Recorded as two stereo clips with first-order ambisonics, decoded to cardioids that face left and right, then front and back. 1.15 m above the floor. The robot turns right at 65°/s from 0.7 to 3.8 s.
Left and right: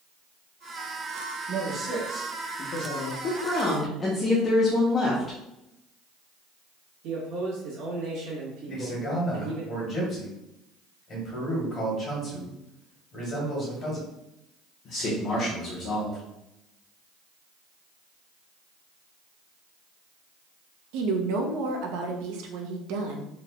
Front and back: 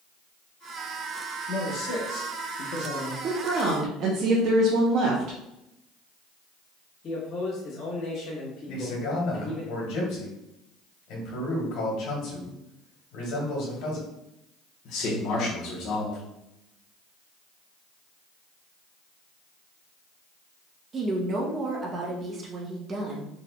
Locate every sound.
1.5 s a man speaking: 40° right, 0.9 m; by 3.1 s 70° left, 0.9 m
3.2 s a woman speaking: 125° left, 0.5 m; by 5.4 s 160° left, 0.5 m
7.0 s a man speaking: 60° right, 1.2 m
8.7 s a man speaking: 25° left, 1.9 m
14.8 s a man speaking: 40° left, 1.1 m
20.9 s a woman speaking: 115° right, 0.8 m